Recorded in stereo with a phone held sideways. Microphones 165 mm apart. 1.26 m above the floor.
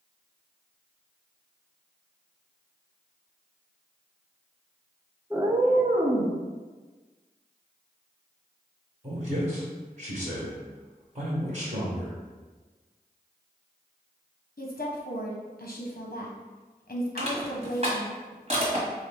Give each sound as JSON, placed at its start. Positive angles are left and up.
{"t": 5.3, "sound": "a cat meowing", "side_deg": -15, "distance_m": 0.5}
{"t": 9.0, "sound": "a man speaking", "side_deg": -50, "distance_m": 1.2}
{"t": 14.6, "sound": "a woman speaking", "side_deg": 60, "distance_m": 0.7}
{"t": 17.2, "sound": "crushing", "side_deg": -40, "distance_m": 1.6}